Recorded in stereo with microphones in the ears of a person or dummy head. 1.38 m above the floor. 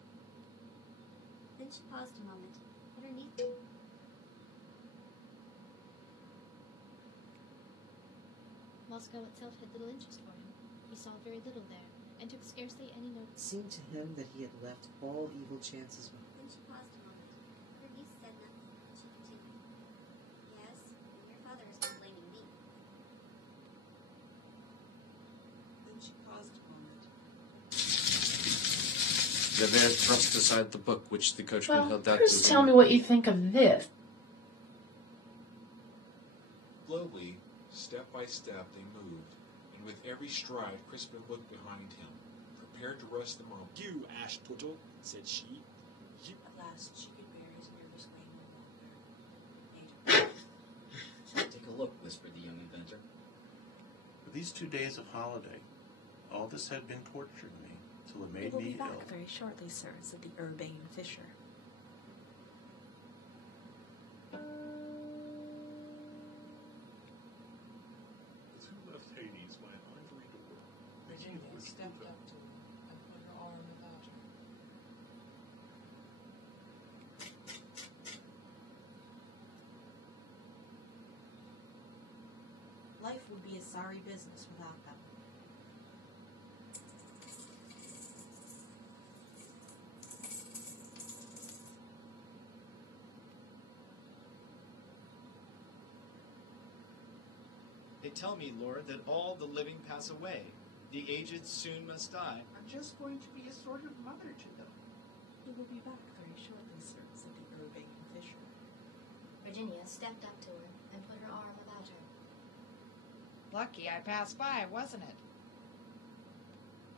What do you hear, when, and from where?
1.6 s a woman speaking: 35° left (ahead or behind), 1.6 m
3.4 s a cowbell: 60° left (ahead or behind), 1.4 m
8.9 s a woman speaking: 35° left (ahead or behind), 0.6 m
13.4 s a man speaking: 35° right (ahead or behind), 0.7 m
16.4 s a woman speaking: 70° left (ahead or behind), 1.7 m
21.8 s dishes clattering: 55° right (ahead or behind), 0.9 m
25.9 s a woman speaking: 70° left (ahead or behind), 1.5 m
27.7 s crumpling: 60° left (ahead or behind), 0.6 m
29.6 s a man speaking: 75° left (ahead or behind), 0.6 m
31.7 s a woman speaking: 15° left (ahead or behind), 1.3 m
36.9 s a man speaking: 30° left (ahead or behind), 1.1 m
43.8 s a man speaking: 60° right (ahead or behind), 0.5 m
46.4 s a woman speaking: 70° left (ahead or behind), 1.6 m
50.1 s a dog barking: 55° left (ahead or behind), 1.8 m
51.5 s a man speaking: 25° left (ahead or behind), 1.1 m
54.3 s a man speaking: 50° left (ahead or behind), 0.7 m
58.4 s a woman speaking: 75° left (ahead or behind), 0.6 m
64.3 s a guitar: 35° left (ahead or behind), 0.8 m
68.5 s a man speaking: 15° right (ahead or behind), 0.7 m
71.1 s a woman speaking: 55° left (ahead or behind), 1.1 m
77.2 s a gunshot: 35° left (ahead or behind), 0.8 m
83.0 s a woman speaking: 55° left (ahead or behind), 1.0 m
86.7 s a dropped coin: 65° left (ahead or behind), 1.5 m
91.5 s a ringtone: 65° left (ahead or behind), 0.6 m
98.0 s a man speaking: 80° left, 0.7 m
102.5 s a woman speaking: 80° left, 1.7 m
105.5 s a woman speaking: 65° left (ahead or behind), 0.9 m
109.4 s a woman speaking: 75° left (ahead or behind), 1.5 m
113.5 s a woman speaking: 50° left (ahead or behind), 0.5 m